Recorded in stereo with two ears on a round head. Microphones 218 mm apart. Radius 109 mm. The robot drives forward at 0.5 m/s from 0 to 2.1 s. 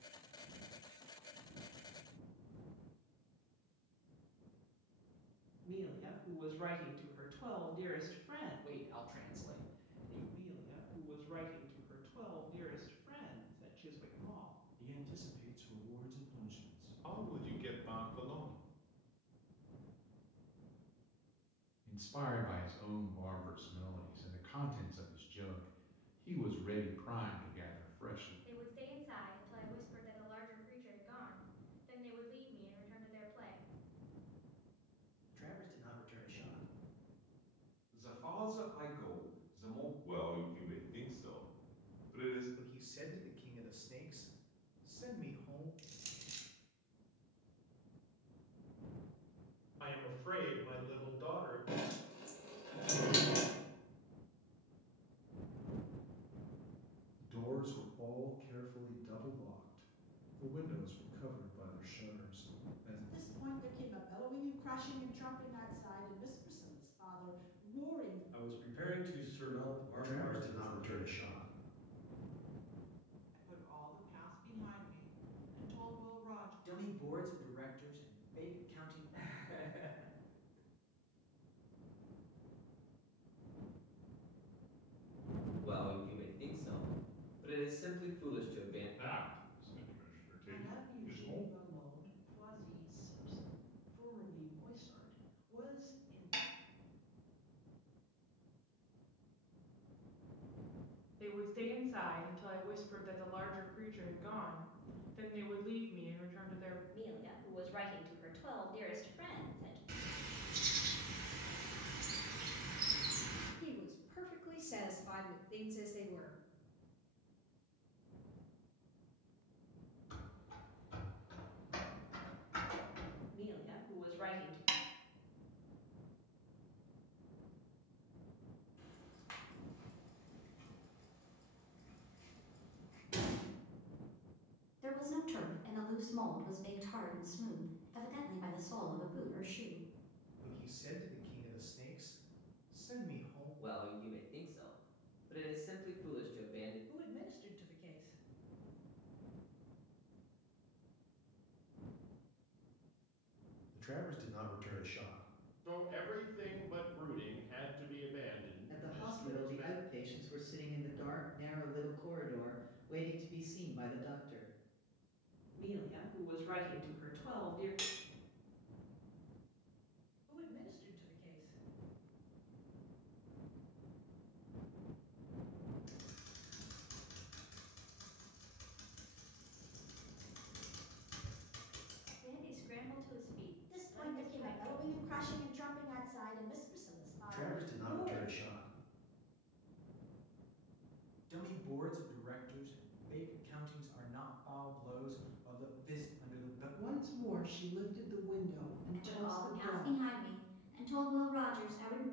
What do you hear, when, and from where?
5.7 s a woman speaking: 20° right (ahead or behind), 0.8 m
8.6 s a man speaking: centre (ahead or behind), 1.3 m
10.3 s a woman speaking: 30° right (ahead or behind), 1.4 m
14.8 s a man speaking: 30° right (ahead or behind), 1.1 m
17.0 s a man speaking: 5° left (ahead or behind), 0.8 m
21.9 s a man speaking: 10° left (ahead or behind), 0.8 m
28.4 s a woman speaking: 5° right (ahead or behind), 1.6 m
35.3 s a man speaking: 10° left (ahead or behind), 1.2 m
37.9 s a man speaking: 10° right (ahead or behind), 1.8 m
40.0 s a man speaking: 45° left (ahead or behind), 1.9 m
42.6 s a man speaking: 5° right (ahead or behind), 0.8 m
45.8 s crushing: 60° right (ahead or behind), 0.6 m
49.8 s a woman speaking: 20° left (ahead or behind), 1.4 m
51.7 s dripping: 35° left (ahead or behind), 1.1 m
57.2 s a man speaking: centre (ahead or behind), 0.9 m
63.1 s a woman speaking: 40° left (ahead or behind), 1.0 m
68.3 s a man speaking: 55° left (ahead or behind), 1.6 m
70.0 s a man speaking: 35° left (ahead or behind), 1.1 m
73.3 s a woman speaking: 30° right (ahead or behind), 1.0 m
76.7 s a man speaking: 45° left (ahead or behind), 1.3 m
79.1 s laughter: 30° left (ahead or behind), 1.1 m
85.6 s a man speaking: 35° left (ahead or behind), 1.6 m
89.0 s a man speaking: 10° left (ahead or behind), 1.0 m
90.4 s a woman speaking: 10° left (ahead or behind), 1.5 m
96.3 s a snare drum: 20° right (ahead or behind), 0.8 m
101.2 s a woman speaking: 5° left (ahead or behind), 1.4 m
106.9 s a woman speaking: 25° left (ahead or behind), 1.2 m
109.9 s a bird: 40° right (ahead or behind), 0.6 m
113.6 s a woman speaking: 30° left (ahead or behind), 0.8 m
120.1 s running footsteps: 65° left (ahead or behind), 0.9 m; by 123.2 s 25° left (ahead or behind), 2 m
123.3 s a woman speaking: 5° right (ahead or behind), 1.8 m
124.7 s a snare drum: 75° right (ahead or behind), 0.6 m
128.8 s ticking: 10° left (ahead or behind), 0.6 m
133.1 s a door slam: 35° right (ahead or behind), 0.6 m
134.8 s a woman speaking: 35° left (ahead or behind), 1.9 m
140.4 s a man speaking: 20° right (ahead or behind), 0.7 m
143.6 s a man speaking: 10° left (ahead or behind), 0.8 m
146.9 s a woman speaking: 10° left (ahead or behind), 0.8 m
153.7 s a man speaking: 35° left (ahead or behind), 0.9 m
155.7 s a man speaking: 5° right (ahead or behind), 0.8 m
158.7 s a man speaking: 20° left (ahead or behind), 0.8 m
165.6 s a woman speaking: 45° left (ahead or behind), 1.3 m
167.8 s cutlery clinking: centre (ahead or behind), 0.6 m
170.3 s a woman speaking: 10° left (ahead or behind), 1.9 m
175.9 s typing on a keyboard: 75° left (ahead or behind), 0.9 m
182.2 s a woman speaking: 30° left (ahead or behind), 1.1 m
183.7 s a woman speaking: centre (ahead or behind), 1.1 m
187.2 s a man speaking: 35° left (ahead or behind), 1.0 m
191.3 s a man speaking: 20° right (ahead or behind), 0.8 m
196.8 s a woman speaking: 25° right (ahead or behind), 0.8 m
198.9 s a woman speaking: 30° left (ahead or behind), 1.0 m